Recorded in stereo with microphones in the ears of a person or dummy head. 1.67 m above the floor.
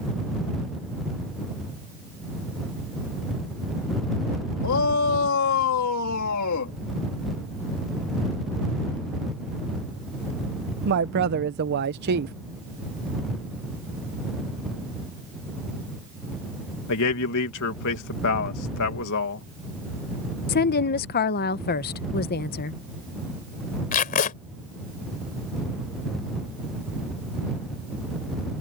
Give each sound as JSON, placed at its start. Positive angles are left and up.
{"t": 4.6, "sound": "a shout", "side_deg": 75}
{"t": 10.8, "sound": "a woman speaking", "side_deg": -55}
{"t": 16.9, "sound": "a man speaking", "side_deg": 70}
{"t": 20.5, "sound": "a woman speaking", "side_deg": 45}
{"t": 23.9, "sound": "tape being pulled", "side_deg": 45}